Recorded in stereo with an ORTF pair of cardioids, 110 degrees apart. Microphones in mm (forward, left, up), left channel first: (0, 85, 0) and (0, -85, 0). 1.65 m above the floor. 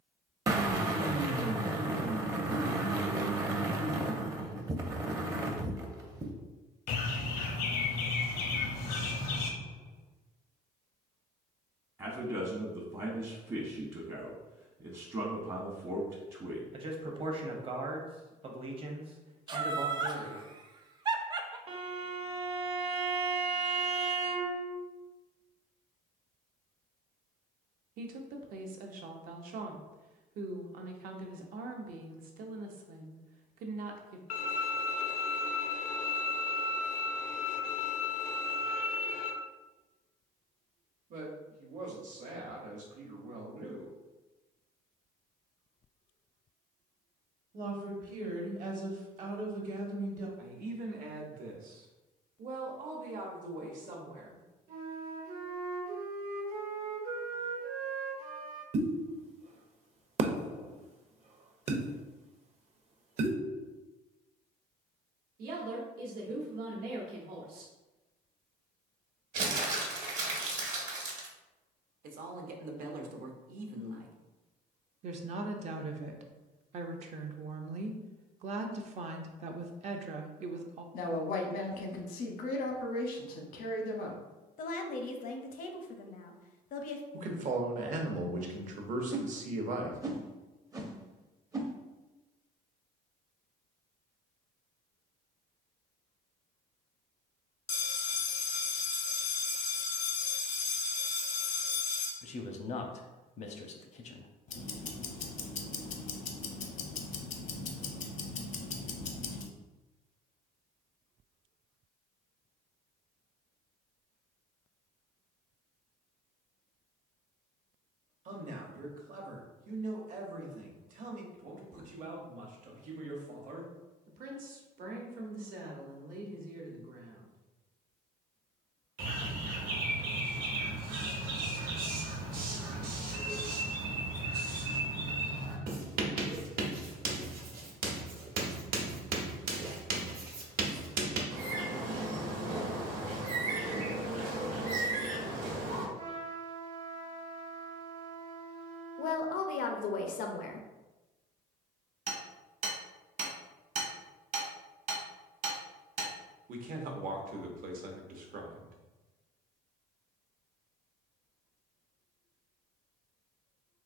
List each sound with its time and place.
0.5 s a drill: 20° right, 0.6 m
6.9 s a bird: 65° left, 0.7 m
12.0 s a man speaking: 30° right, 0.8 m
16.7 s a man speaking: 35° right, 0.8 m
19.5 s laughter: 30° right, 0.5 m
21.7 s a violin: 40° right, 0.7 m
28.0 s a woman speaking: 65° right, 0.7 m
34.3 s a violin: 60° left, 0.5 m
41.1 s a man speaking: 55° right, 0.9 m
47.5 s a woman speaking: 55° right, 1.2 m
50.4 s a man speaking: 65° right, 0.9 m
52.4 s a woman speaking: 55° right, 0.9 m
54.7 s a flute: 65° right, 1.1 m
58.7 s a pop: 45° right, 0.7 m
65.4 s a woman speaking: 65° right, 1.0 m
69.3 s crumpling: 55° right, 1.2 m
72.0 s a man speaking: 60° right, 0.8 m
75.0 s a woman speaking: 45° right, 0.5 m
80.9 s a woman speaking: 70° left, 0.8 m
84.6 s a woman speaking: 60° left, 0.6 m
87.1 s a man speaking: 55° right, 0.8 m
89.1 s a whoosh: 20° right, 0.6 m
97.7 s a bell: 45° left, 0.5 m
102.2 s a man speaking: 45° left, 0.6 m
104.5 s ticking: 50° left, 0.6 m
118.2 s a man speaking: 55° right, 0.9 m
121.3 s a man speaking: 55° right, 1.0 m
124.1 s a woman speaking: 65° right, 1.0 m
129.0 s a bird: 65° right, 1.1 m
135.7 s writing: 65° right, 1.1 m
141.3 s a bird: 55° right, 1.0 m
146.0 s a trumpet: 50° right, 1.2 m
149.0 s a woman speaking: 60° left, 0.5 m
152.1 s hammering: 55° right, 1.3 m
156.5 s a man speaking: 60° right, 0.8 m